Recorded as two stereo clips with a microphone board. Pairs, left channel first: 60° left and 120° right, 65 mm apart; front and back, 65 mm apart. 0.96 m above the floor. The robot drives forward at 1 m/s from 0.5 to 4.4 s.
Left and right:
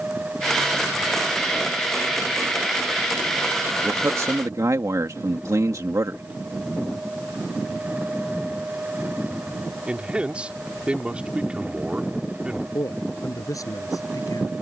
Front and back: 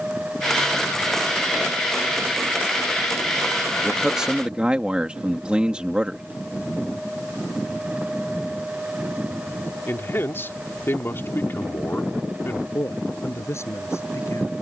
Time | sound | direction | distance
3.8 | a man speaking | 90° right | ?
9.9 | a man speaking | 50° right | ?
12.7 | a man speaking | 40° left | ?